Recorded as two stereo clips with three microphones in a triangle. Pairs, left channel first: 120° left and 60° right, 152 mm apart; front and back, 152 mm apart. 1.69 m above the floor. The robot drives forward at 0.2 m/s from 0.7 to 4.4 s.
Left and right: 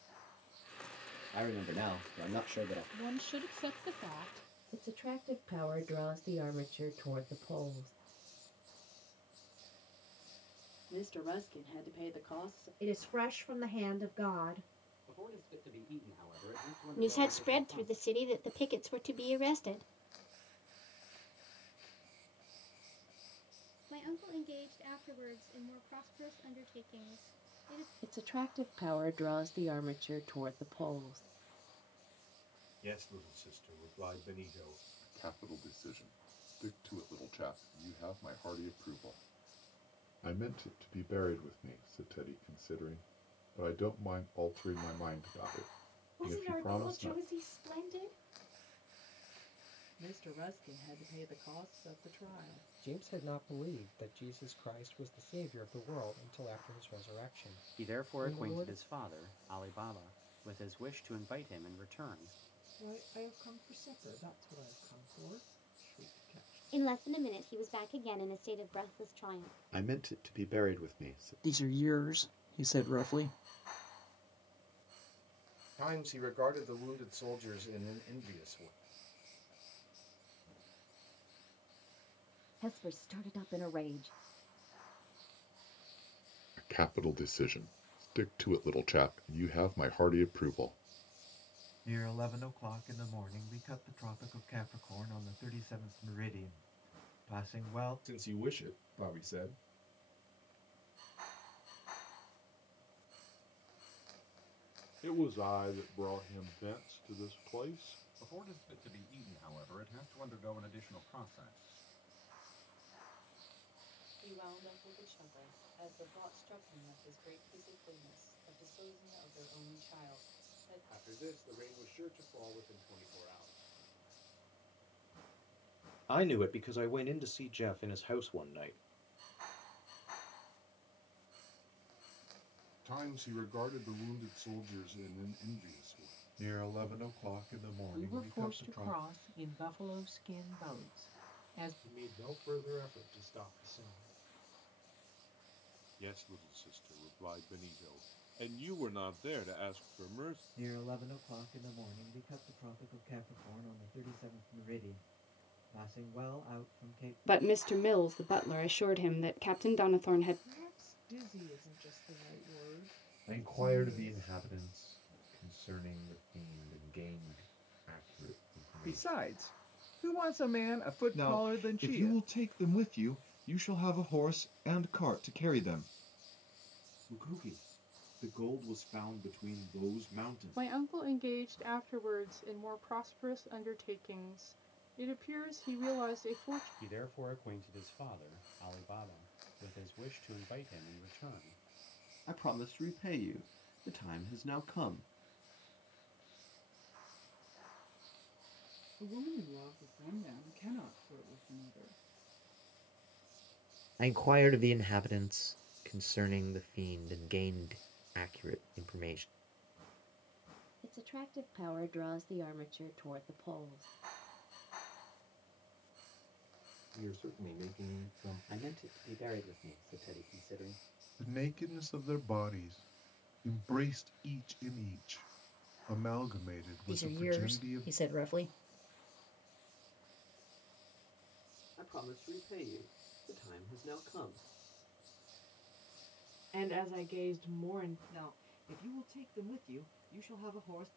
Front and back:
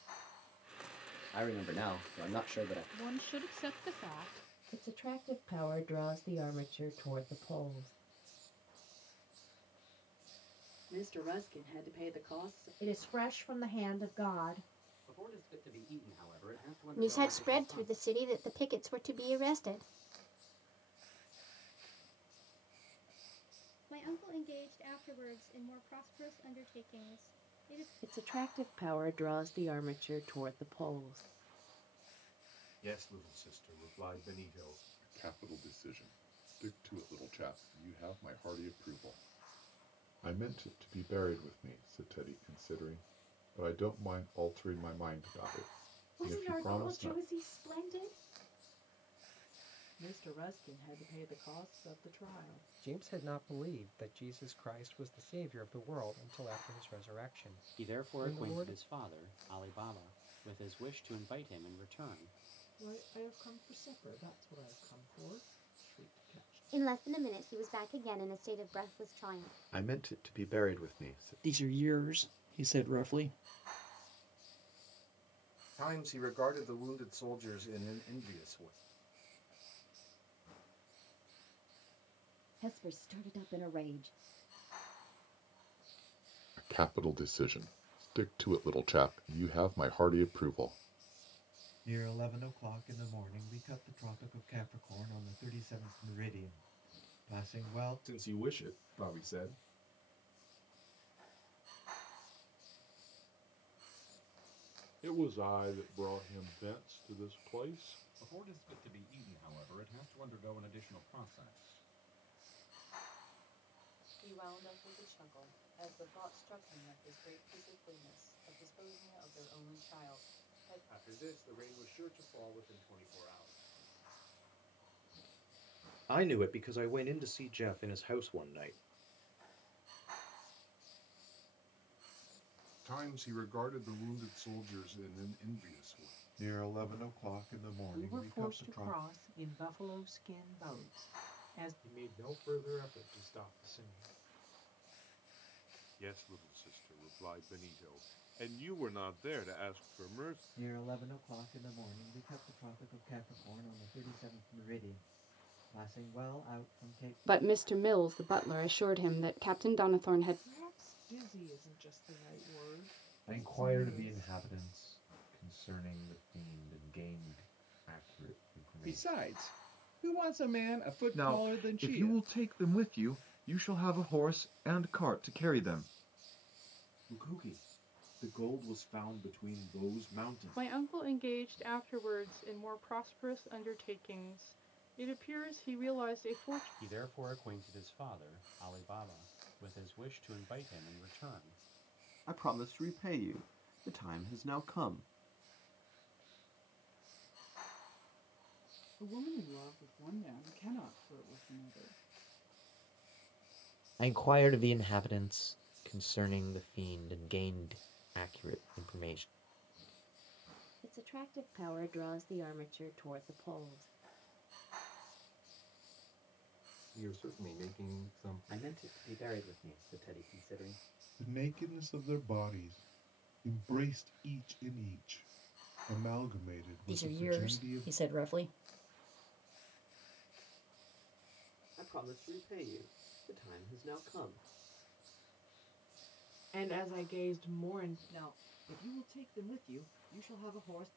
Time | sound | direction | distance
1.3 | a man speaking | 70° right | 1.1 m
2.9 | a woman speaking | 60° right | 0.7 m
4.7 | a woman speaking | 65° right | 1.5 m
10.9 | a woman speaking | 175° left | 1.6 m
12.8 | a woman speaking | 65° right | 1.2 m
15.1 | a man speaking | 80° right | 2 m
17.0 | a woman speaking | 125° left | 0.7 m
23.9 | a woman speaking | 35° right | 1.3 m
28.0 | a woman speaking | 115° right | 0.7 m
32.8 | a man speaking | 70° right | 3 m
35.0 | a man speaking | straight behind | 1.2 m
40.2 | a man speaking | 145° left | 1.0 m
46.2 | a woman speaking | 65° right | 2.5 m
50.0 | a woman speaking | 60° right | 2.5 m
52.8 | a man speaking | 95° left | 0.6 m
57.8 | a man speaking | 130° right | 0.8 m
62.8 | a woman speaking | 50° right | 2 m
66.7 | a woman speaking | 125° left | 0.5 m
69.7 | a man speaking | 80° right | 0.9 m
71.4 | a woman speaking | straight behind | 0.6 m
75.8 | a man speaking | 70° right | 2.5 m
82.6 | a woman speaking | 155° right | 0.6 m
86.6 | a man speaking | 125° left | 0.5 m
91.8 | a man speaking | 160° right | 1.5 m
98.0 | a man speaking | 55° right | 2 m
105.0 | a man speaking | 150° left | 1.0 m
108.2 | a man speaking | 160° right | 1.5 m
114.2 | a woman speaking | 75° right | 3.5 m
120.9 | a man speaking | 80° right | 2 m
126.1 | a man speaking | 165° left | 1.0 m
132.8 | a man speaking | 90° right | 2.5 m
136.4 | a man speaking | 65° right | 1.7 m
137.9 | a woman speaking | 115° right | 0.9 m
141.8 | a man speaking | 100° right | 1.7 m
146.0 | a man speaking | 105° right | 0.6 m
150.6 | a man speaking | 60° right | 1.6 m
157.3 | a woman speaking | 130° left | 0.5 m
160.4 | a woman speaking | 45° right | 2.5 m
163.3 | a man speaking | 60° right | 1.4 m
168.8 | a woman speaking | 165° right | 0.5 m
171.1 | a man speaking | 105° left | 1.0 m
177.1 | a man speaking | 55° right | 2.5 m
180.6 | a woman speaking | 65° right | 0.6 m
186.8 | a man speaking | 130° left | 1.4 m
192.3 | a man speaking | 110° left | 1.1 m
199.0 | a woman speaking | 40° right | 1.8 m
204.0 | a man speaking | 50° right | 0.5 m
210.8 | a woman speaking | 115° right | 0.9 m
216.9 | a man speaking | 90° right | 2.0 m
218.5 | a man speaking | 80° right | 2.5 m
221.2 | a man speaking | 150° right | 0.9 m
226.9 | a woman speaking | 135° left | 1.1 m
231.8 | a man speaking | 170° left | 1.6 m
236.5 | a woman speaking | 85° right | 2.5 m
238.1 | a man speaking | 50° right | 2 m